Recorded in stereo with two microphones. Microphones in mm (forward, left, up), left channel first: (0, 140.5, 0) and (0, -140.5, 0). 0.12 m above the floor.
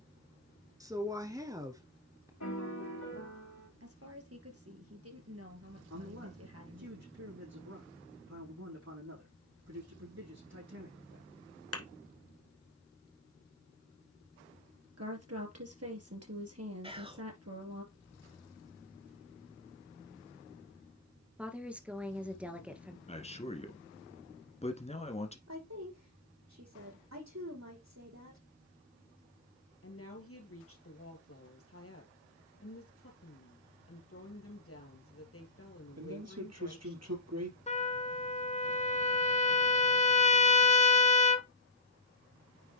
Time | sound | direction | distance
0.8 | a woman speaking | 10° right (ahead or behind) | 1.3 m
2.4 | a piano | 80° left | 3.5 m
3.8 | a woman speaking | 55° right (ahead or behind) | 3 m
5.9 | a man speaking | 70° right (ahead or behind) | 4.5 m
11.7 | a thud | 55° left (ahead or behind) | 1.1 m
15.0 | a woman speaking | 60° right (ahead or behind) | 3 m
16.8 | whispering | 20° right (ahead or behind) | 1.4 m
21.4 | a woman speaking | 5° right (ahead or behind) | 1.7 m
23.1 | a man speaking | 25° left (ahead or behind) | 1.4 m
25.5 | a woman speaking | 70° right (ahead or behind) | 5 m
29.8 | a woman speaking | 50° left (ahead or behind) | 3 m
36.0 | a man speaking | 65° right (ahead or behind) | 2.5 m
37.7 | a trumpet | 25° left (ahead or behind) | 0.6 m